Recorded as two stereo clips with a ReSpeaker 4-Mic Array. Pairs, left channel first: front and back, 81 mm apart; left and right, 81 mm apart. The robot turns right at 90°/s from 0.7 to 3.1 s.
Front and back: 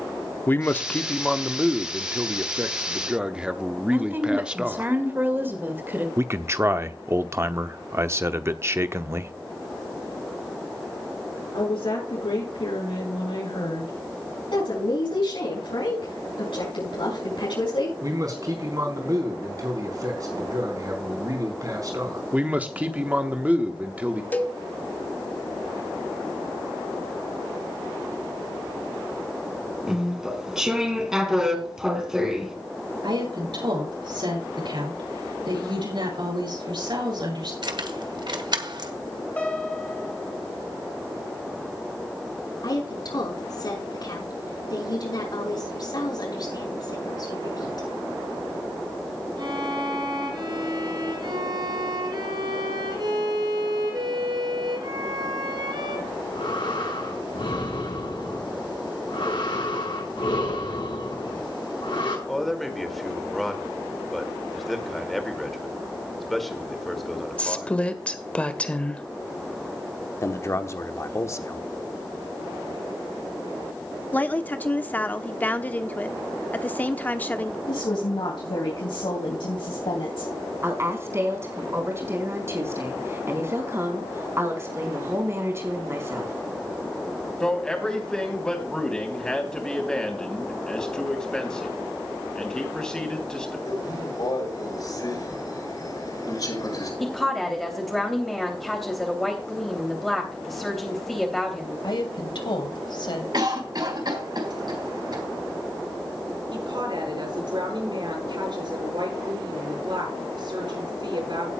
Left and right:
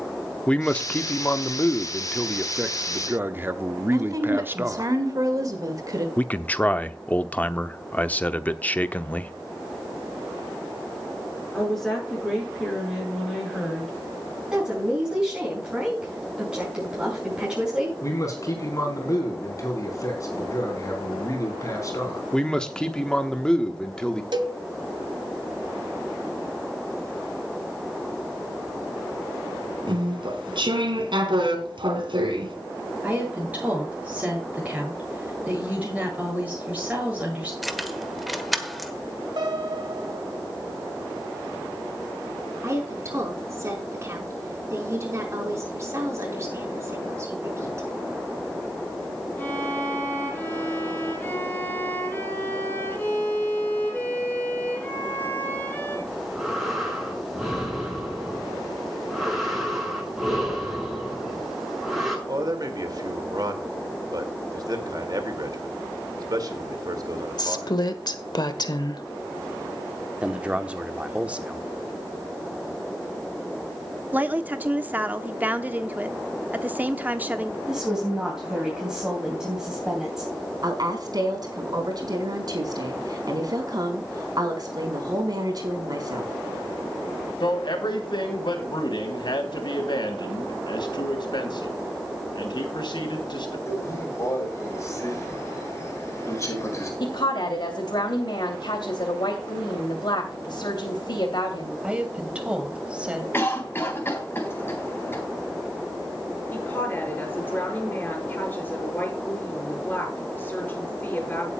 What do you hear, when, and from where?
0.5 s a man speaking: 30° left, 0.8 m; by 4.9 s 115° right, 0.8 m
3.9 s a woman speaking: 120° right, 2 m
6.2 s a man speaking: 150° left, 0.8 m
11.5 s a woman speaking: 5° left, 6 m
14.5 s a woman speaking: 10° right, 5.5 m
18.0 s a man speaking: 135° left, 4 m
22.3 s a man speaking: 150° left, 1.2 m
24.3 s a cowbell: 70° right, 1.4 m
29.9 s chewing: 100° right, 2.5 m
33.0 s a woman speaking: 160° right, 8.5 m
37.6 s keys jangling: straight behind, 1.5 m
39.4 s a piano: 70° right, 3 m
42.6 s a woman speaking: 35° right, 5.5 m
49.4 s a violin: 155° left, 7.5 m
56.1 s breathing: 5° right, 6.5 m
62.3 s a man speaking: 90° right, 2 m
67.4 s a woman speaking: 75° left, 1.6 m
70.2 s a man speaking: 25° right, 1.2 m
74.1 s a woman speaking: 45° right, 1.0 m
77.7 s a woman speaking: 10° right, 3 m
80.6 s a woman speaking: 125° right, 4.5 m
87.4 s a man speaking: 80° left, 3.5 m
93.7 s a man speaking: 35° left, 7.5 m
97.0 s a woman speaking: 85° left, 3 m
101.8 s a woman speaking: 15° right, 3 m
103.3 s a cough: 150° left, 4 m
106.5 s a woman speaking: 155° left, 7 m